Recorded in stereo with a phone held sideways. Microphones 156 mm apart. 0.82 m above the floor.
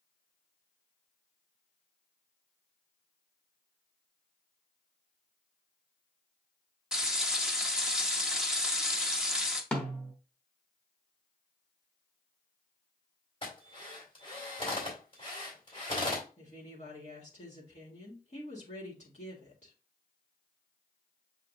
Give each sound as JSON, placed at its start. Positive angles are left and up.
{"t": 6.9, "sound": "frying", "side_deg": -5, "distance_m": 1.0}
{"t": 9.7, "sound": "a snare drum", "side_deg": 5, "distance_m": 0.9}
{"t": 13.4, "sound": "a drill", "side_deg": 35, "distance_m": 2.5}
{"t": 16.4, "sound": "a woman speaking", "side_deg": 50, "distance_m": 1.7}